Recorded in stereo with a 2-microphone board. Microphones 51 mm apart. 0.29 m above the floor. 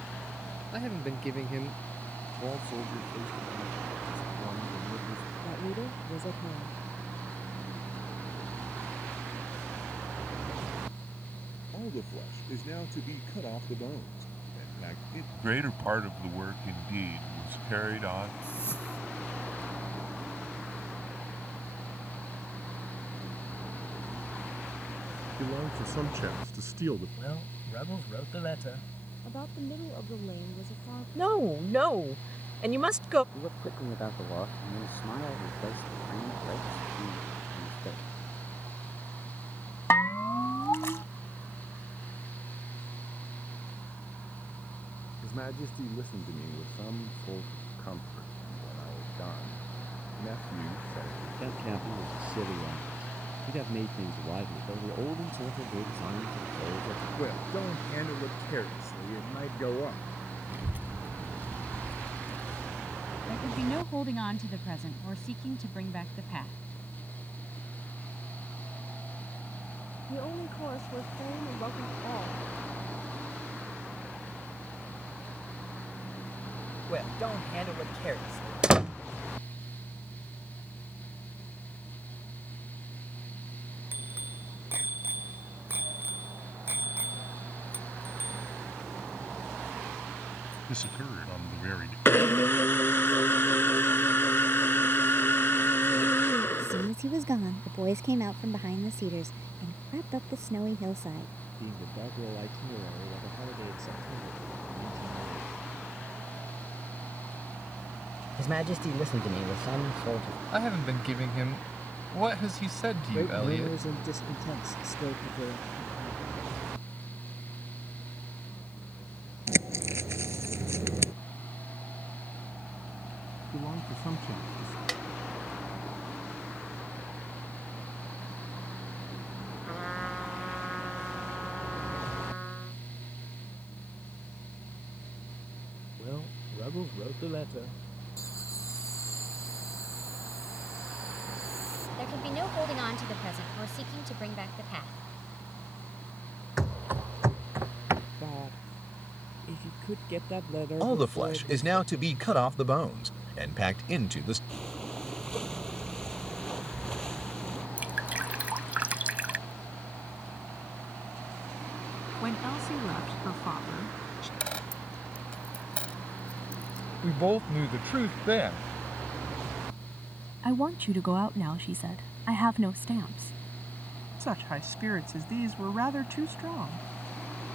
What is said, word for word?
I haven't been giving him all soldiers That leader was at home. All the flesh is now to be cut off the bones. In fact, it... greater part of the work indeed was carried on. Belonged for some chance to steal the... Well, rebels wrote the letter. About the middle of the lane was a farm... No, no! And you must go... He looked quickly about the walk, and his smile replaced the tiny breaks in his face. His Majesty listened to me with some full comfort, and when I was done, nephew said... That captain was a silly one. He'd have made things lively, but the old and sorrowful big signs and souls of the... Well, don't handle it carelessly. It might go up. There could be no holding on to the present or seeking to bring back the past. The only course was fame and welcome to all. Well, don't handle it carelessly. This occurred on the very day. As soon as he was gone, the boys came out from behind the cedars and crept up the snowy hillside. Being the doggerel itinerary like a holiday in September. His Majesty listened to me with some sort of... I haven't been giving him... What has he said to you, Elliot? Great rumors and discontents still prevail. Belong to some changes. Well, rebels wrote the letter. There can be no holding on to the present or seeking to bring back the past. God, if you could get that letter... All the flesh is now to be cut off the bones and packed into the... When Elsie left her father... We both knew the truth then. I want you to go out now, she said. I have no stamps. Such high spirits as these were rather too strong.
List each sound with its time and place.
0.7 s a man speaking: 5° left (ahead or behind)
2.4 s a man speaking: 20° right (ahead or behind)
5.4 s a woman speaking: 70° left (ahead or behind)
11.7 s a man speaking: 75° left (ahead or behind)
15.3 s a man speaking: 45° right (ahead or behind)
18.4 s a whoosh: 45° left (ahead or behind)
25.4 s a man speaking: 65° right (ahead or behind)
27.2 s a man speaking: 40° left (ahead or behind)
29.2 s a woman speaking: 65° left (ahead or behind)
31.1 s a woman speaking: 20° right (ahead or behind)
33.3 s a man speaking: 40° left (ahead or behind)
39.9 s a bell: 55° left (ahead or behind)
45.2 s a man speaking: 30° left (ahead or behind)
51.4 s a man speaking: 20° right (ahead or behind)
54.7 s a man speaking: 50° right (ahead or behind)
57.2 s a man speaking: 65° left (ahead or behind)
60.5 s a child speaking: 40° right (ahead or behind)
63.3 s a woman speaking: 10° left (ahead or behind)
70.1 s a woman speaking: 80° left
76.9 s a man speaking: 10° left (ahead or behind)
78.6 s a door slam: 20° right (ahead or behind)
83.9 s a bicycle bell: 40° right (ahead or behind)
90.7 s a man speaking: 25° left (ahead or behind)
92.0 s a blender: 50° left (ahead or behind)
96.6 s a woman speaking: 60° right (ahead or behind)
101.6 s a man speaking: 75° right (ahead or behind)
108.4 s a man speaking: 20° right (ahead or behind)
110.5 s a man speaking: 5° right (ahead or behind)
113.1 s a man speaking: 75° left (ahead or behind)
119.5 s a bird: 55° right (ahead or behind)
123.5 s a man speaking: 50° left (ahead or behind)
124.9 s a snare drum: 5° left (ahead or behind)
129.7 s a trumpet: centre (ahead or behind)
136.0 s a man speaking: 35° right (ahead or behind)
138.2 s laughter: 75° left (ahead or behind)
142.0 s a woman speaking: centre (ahead or behind)
146.6 s running footsteps: 5° left (ahead or behind); by 148.1 s 60° right (ahead or behind)
148.2 s a woman speaking: 50° right (ahead or behind)
150.8 s a man speaking: 10° right (ahead or behind)
154.5 s breathing: 15° left (ahead or behind)
157.8 s dripping: 30° right (ahead or behind)
162.2 s a woman speaking: 5° left (ahead or behind)
164.4 s a dropped coin: 25° left (ahead or behind)
167.0 s a woman speaking: 40° right (ahead or behind)
170.4 s a woman speaking: 35° right (ahead or behind)
174.2 s a woman speaking: 55° right (ahead or behind)